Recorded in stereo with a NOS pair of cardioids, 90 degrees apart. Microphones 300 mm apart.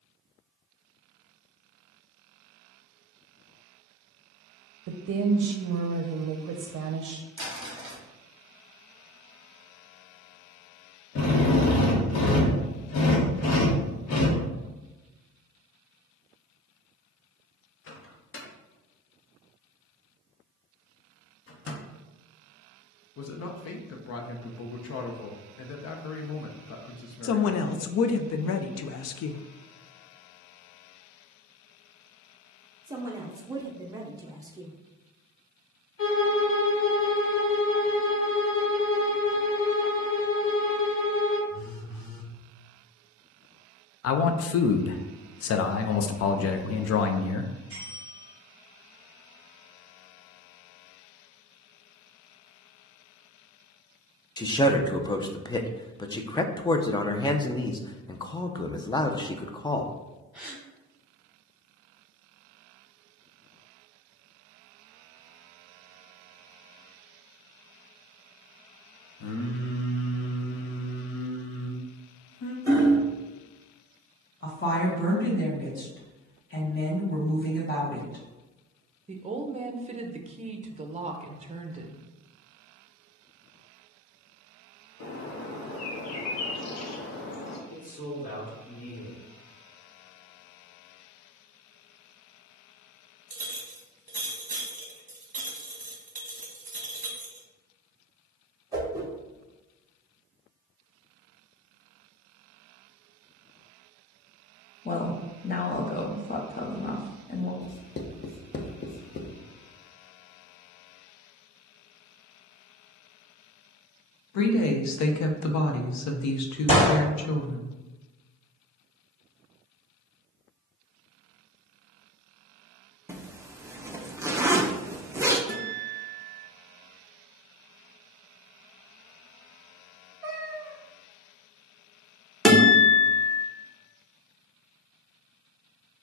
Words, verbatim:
But then she murmured in liquid Spanish, Was it not fate that brought him to Bogucharovo, and at that very moment that Princess Mary... Someone else would have been ready to ask you. Someone else would have been ready to ask you. I want food, said I, almost apologetically, and drawing near. She shuddered to approach the pit, but she crept towards it on her hands and knees and called to him as loud as she could call. A fire burned in their midst, and men were moving about it. The old man fitted the key to the lock and turned it. Sold out immediately. Well, now I'll go, thought Pellemouth, and Wolf. Three days they kept the bodies of these two fair children.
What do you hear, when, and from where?
4.9 s a woman speaking: 60° right, 0.6 m
7.4 s crumpling: 15° right, 2.0 m
11.2 s a drill: 60° left, 1.0 m
17.9 s a microwave: 45° left, 0.9 m
23.2 s a man speaking: 55° left, 0.7 m
27.2 s a woman speaking: 60° left, 0.5 m
32.9 s a woman speaking: 10° right, 0.6 m
36.0 s a violin: 50° left, 1.3 m
41.5 s a phone buzzing: 40° left, 1.6 m
44.0 s a man speaking: 55° left, 0.5 m
47.7 s a bell: 20° right, 1.7 m
54.4 s a man speaking: 15° left, 0.5 m
60.3 s a gasp: 5° right, 1.1 m
69.2 s singing: 60° left, 0.8 m
72.7 s hammering: 10° left, 1.5 m
74.4 s a woman speaking: 30° left, 1.9 m
79.1 s a woman speaking: 25° right, 0.7 m
85.0 s a bird: 60° left, 0.8 m
87.7 s a man speaking: 30° left, 1.5 m
93.3 s a clink: 25° right, 1.3 m
98.7 s a whoosh: 10° right, 1.4 m
104.8 s a woman speaking: 30° left, 0.9 m
107.6 s writing: 35° left, 0.7 m
114.3 s a woman speaking: 65° left, 0.8 m
116.7 s a gunshot: 20° left, 1.9 m
123.1 s a zipper: 10° right, 0.5 m
125.5 s a guitar: 15° left, 1.1 m
130.2 s a cat meowing: 10° right, 1.6 m
132.4 s a guitar: straight ahead, 1.1 m